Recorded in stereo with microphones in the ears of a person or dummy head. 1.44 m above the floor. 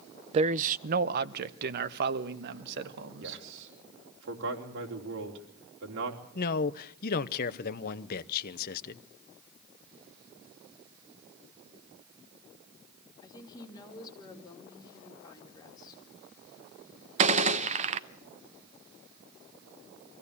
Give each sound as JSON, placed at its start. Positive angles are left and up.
{"t": 0.3, "sound": "a man speaking", "side_deg": -35, "distance_m": 0.5}
{"t": 3.2, "sound": "a man speaking", "side_deg": -70, "distance_m": 4.0}
{"t": 6.3, "sound": "a man speaking", "side_deg": 50, "distance_m": 0.9}
{"t": 13.2, "sound": "a woman speaking", "side_deg": 25, "distance_m": 4.5}
{"t": 17.2, "sound": "a gunshot", "side_deg": -45, "distance_m": 0.7}